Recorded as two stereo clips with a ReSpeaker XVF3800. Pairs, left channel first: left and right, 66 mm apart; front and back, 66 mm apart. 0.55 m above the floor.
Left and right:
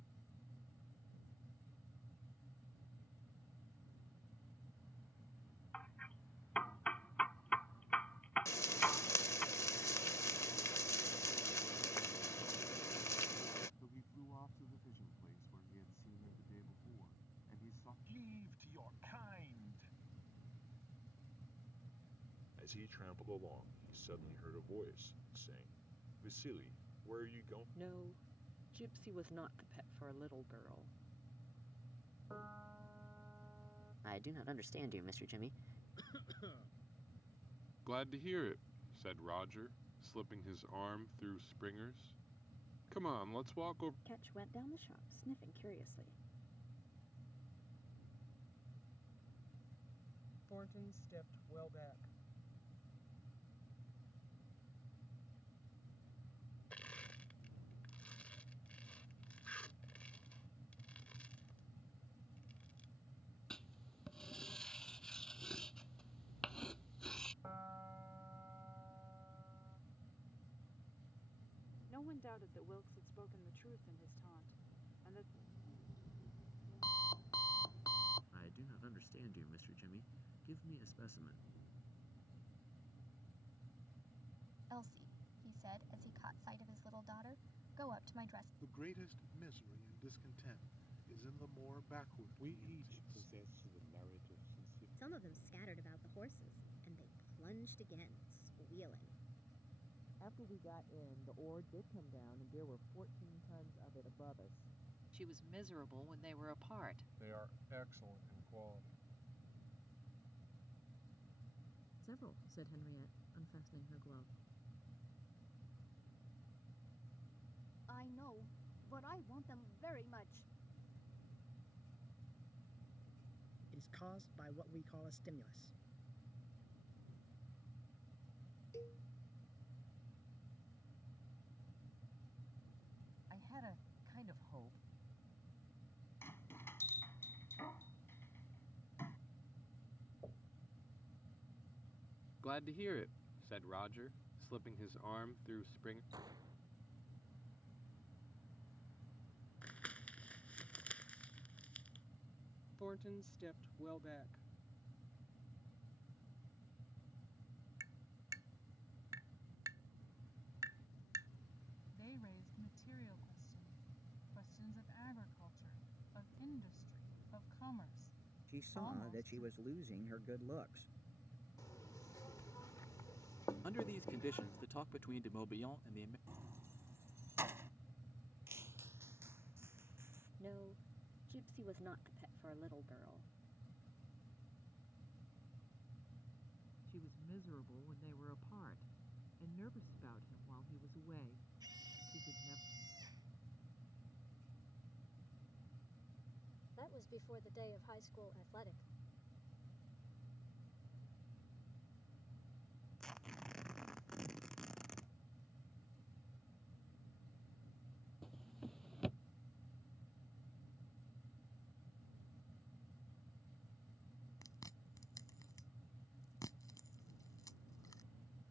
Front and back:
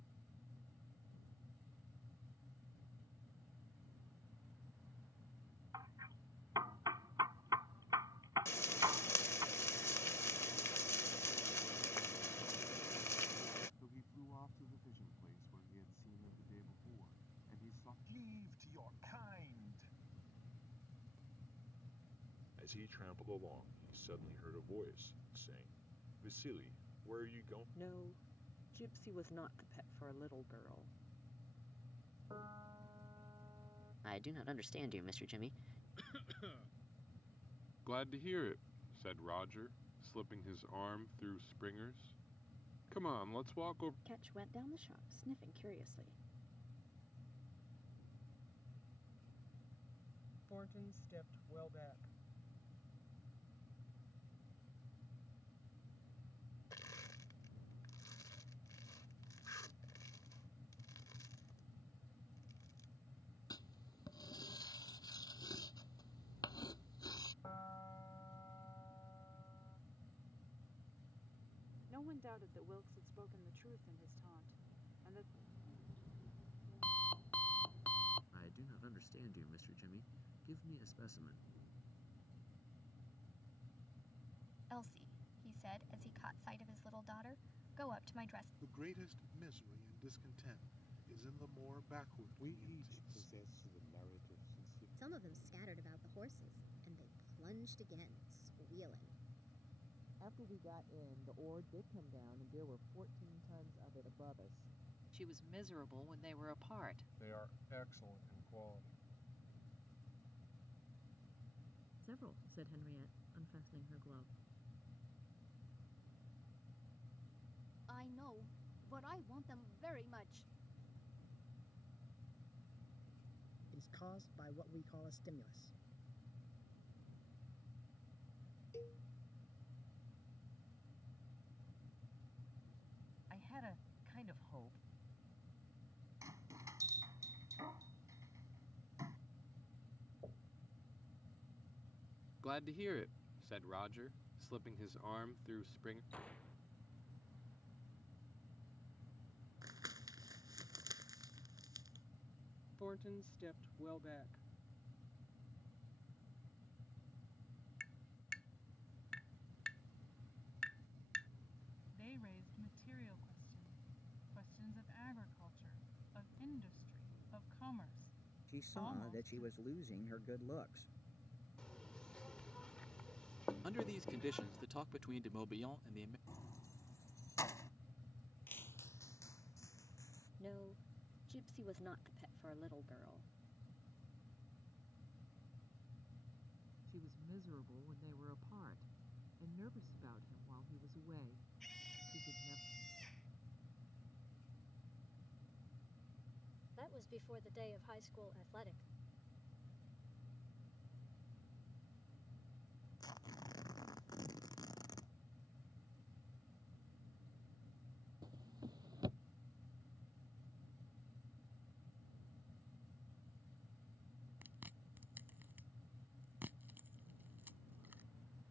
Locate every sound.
5.7 s hammering: 160° left
8.4 s frying: 45° left
13.8 s a man speaking: 45° left
18.1 s a man speaking: 145° right
22.6 s a man speaking: 135° right
27.8 s a woman speaking: 25° right
32.3 s a piano: 160° right
34.0 s a man speaking: 105° right
36.0 s a cough: 80° left
37.9 s a man speaking: 15° right
44.0 s a woman speaking: 120° left
50.5 s a woman speaking: 50° left
56.7 s crushing: 20° left
63.5 s writing: 10° left
67.4 s a piano: 30° right
71.9 s a woman speaking: 140° left
75.3 s an alarm clock: 65° left
78.3 s a man speaking: 40° left
84.7 s a woman speaking: 90° right
88.6 s a man speaking: 125° left
92.4 s a man speaking: 35° right
95.0 s a woman speaking: 145° left
100.2 s a woman speaking: 150° left
105.1 s a woman speaking: 135° right
107.2 s a man speaking: 45° right
112.0 s a woman speaking: 120° left
117.9 s a woman speaking: 95° left
123.7 s a man speaking: 5° left
128.7 s a cowbell: 45° left
133.3 s a man speaking: 110° right
136.2 s a bell: 145° left
140.2 s knocking: 170° left
142.4 s a man speaking: 100° left
146.1 s a gunshot: 70° right
149.6 s crumpling: 160° left
152.8 s a woman speaking: 30° left
157.8 s tapping: 75° right
161.9 s a woman speaking: 65° left
168.5 s a man speaking: 40° right
171.6 s knocking: 75° left
173.6 s a man speaking: 105° left
176.3 s keys jangling: 40° right
178.5 s footsteps: 55° right; by 180.3 s 35° right
180.4 s a woman speaking: 100° right
186.9 s a woman speaking: 150° left
191.6 s a scream: 85° right
196.8 s a woman speaking: 90° left
203.0 s tearing paper: 10° left
208.2 s a drawer: 175° left
214.4 s chewing: 120° left